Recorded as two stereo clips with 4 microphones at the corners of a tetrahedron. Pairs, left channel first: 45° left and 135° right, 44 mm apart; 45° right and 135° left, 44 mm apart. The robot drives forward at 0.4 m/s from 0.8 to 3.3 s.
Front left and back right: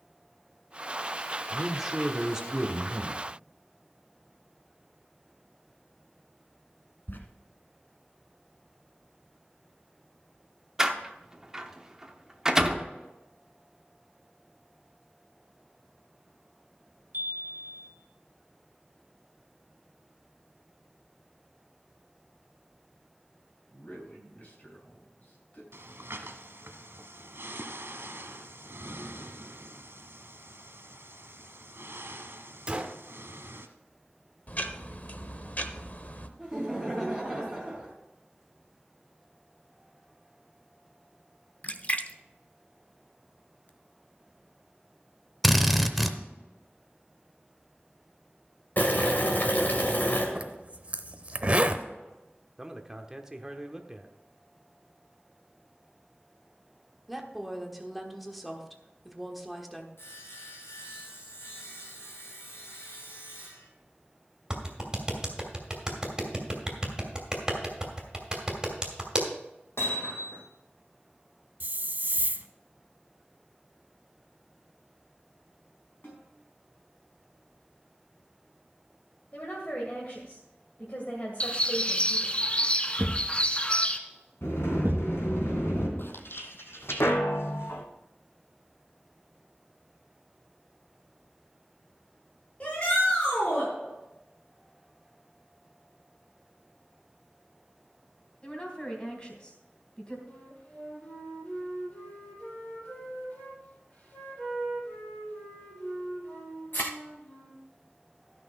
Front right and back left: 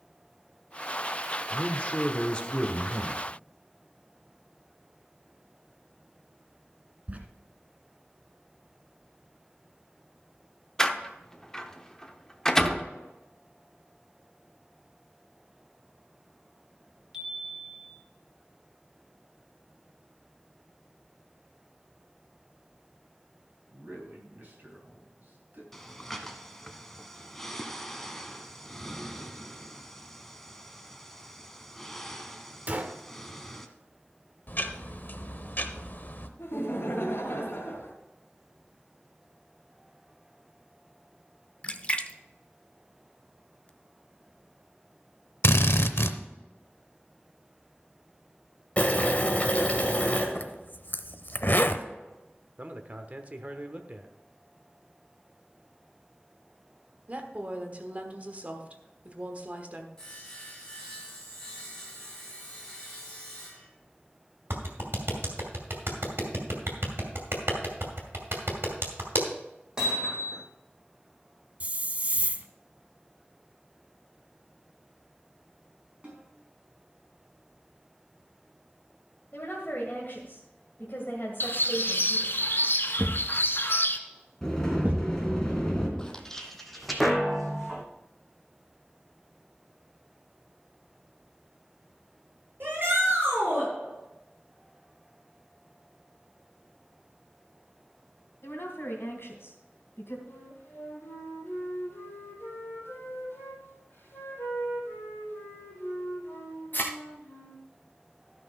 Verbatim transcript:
I'm sure there's good in him. Really, Mister Holmes. Some of the contents he hardly looked at. Let boil until lentils are soft, with one sliced onion. They were not very anxious, because they had such faith in Peter. They were not very anxious, because...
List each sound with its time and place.
1.5 s a man speaking: 50° right, 1.3 m; by 3.2 s 110° right, 1.2 m
7.1 s a squeak: 80° left, 1.5 m
10.8 s a door slam: 90° right, 0.8 m
17.1 s a chime: 145° right, 2.5 m
23.7 s a man speaking: 90° left, 4 m
25.7 s breathing: 125° right, 1.0 m
32.7 s a gunshot: 170° left, 1.0 m
34.5 s ticking: 5° right, 0.8 m
36.4 s laughter: 55° right, 2.5 m
41.6 s a splash: 5° left, 0.7 m
45.4 s a drill: 45° right, 0.7 m
48.8 s boiling: 10° left, 2 m
50.4 s a zipper: 80° right, 0.7 m
52.6 s a man speaking: 155° left, 1.0 m
57.1 s a woman speaking: 135° left, 1.2 m
60.0 s sawing: 30° left, 4.5 m
64.5 s a clap: 150° left, 2.5 m
69.8 s hammering: 65° left, 5.5 m
71.6 s a hiss: 170° right, 0.6 m
76.0 s a snare drum: 80° left, 5 m
79.3 s a woman speaking: 5° right, 2.0 m
81.4 s a bird: 15° right, 0.8 m
83.0 s a thud: 170° right, 1.7 m
84.4 s a sliding door: 40° left, 3.5 m
86.0 s footsteps: 25° left, 0.9 m; by 87.8 s 55° left, 1.8 m
92.6 s a shout: 100° left, 6 m
98.4 s a woman speaking: 20° right, 3 m
100.3 s a flute: 10° right, 3 m
106.7 s a thud: 5° left, 2 m